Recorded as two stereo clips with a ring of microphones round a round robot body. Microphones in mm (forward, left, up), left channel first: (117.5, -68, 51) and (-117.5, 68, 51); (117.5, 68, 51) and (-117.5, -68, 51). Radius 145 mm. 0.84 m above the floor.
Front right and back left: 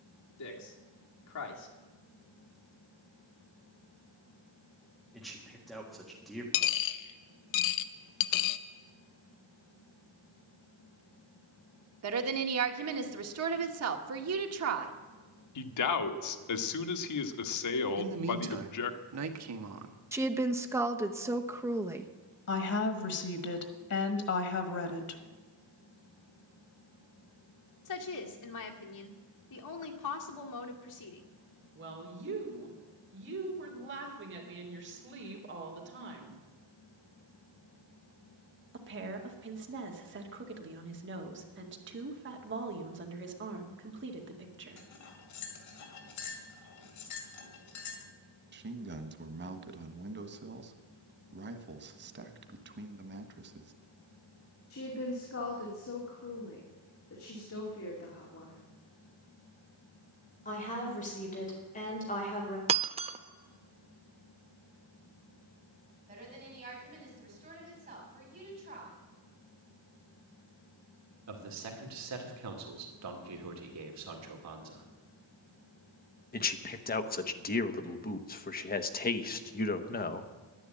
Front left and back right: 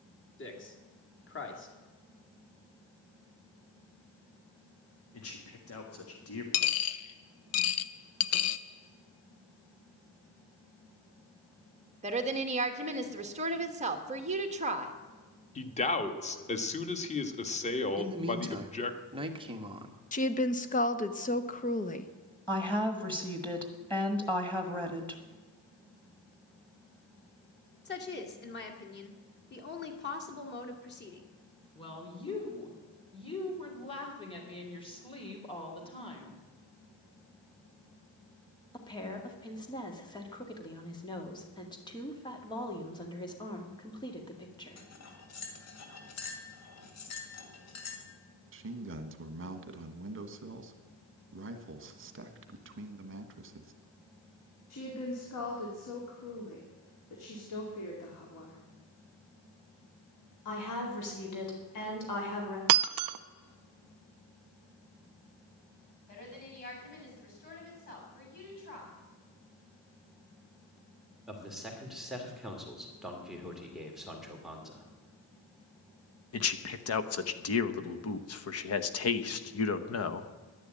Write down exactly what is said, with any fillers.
Six, Christ. And she picked out such a dear. Better than any argument is the restorative itself, for you to try. He doubts as soon as he is assailed by the object. Night came on. She had been scalded so cruelly. I have received it, and I have read it. Such is, in my opinion, the only possible mode of proceeding. Well, you, you were laughing at me in your sleeve all the time. A pair of pince-nez set crookedly on his nose, and two fat volumes under his arm completed the picture. Machine guns were mounted on windowsills, rifles stacked between the mattresses. She had been scalded so cruelly that she still feared the hot water. I have received it, and I have read it. Better than any argument is the restorative itself, for you to try. Of the second set of counsels Don Quixote gave Sancho Panza. And she picked out such dear little boots, for she has taste you don't know.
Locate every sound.
0.4 s a man speaking: 15° right, 3 m
5.1 s a man speaking: 60° left, 1.7 m
6.5 s a dropped coin: 5° right, 0.6 m
12.0 s a woman speaking: 150° left, 1.6 m
15.6 s a man speaking: 35° right, 1.2 m
18.0 s a man speaking: 140° left, 1.5 m
20.1 s a woman speaking: 75° left, 1.0 m
22.5 s a woman speaking: 55° right, 1.4 m
27.9 s a woman speaking: 20° right, 2 m
31.8 s a woman speaking: 100° left, 3.5 m
38.7 s a woman speaking: 105° left, 2.5 m
44.8 s cutlery clinking: 5° right, 2.5 m
48.5 s a man speaking: 175° right, 1.5 m
54.7 s a woman speaking: 5° left, 2.5 m
60.5 s a woman speaking: 30° left, 4 m
62.7 s breaking glass: 140° right, 0.6 m
66.1 s a woman speaking: 85° left, 7 m
71.3 s a man speaking: 120° left, 2 m
76.3 s a man speaking: 20° left, 1.1 m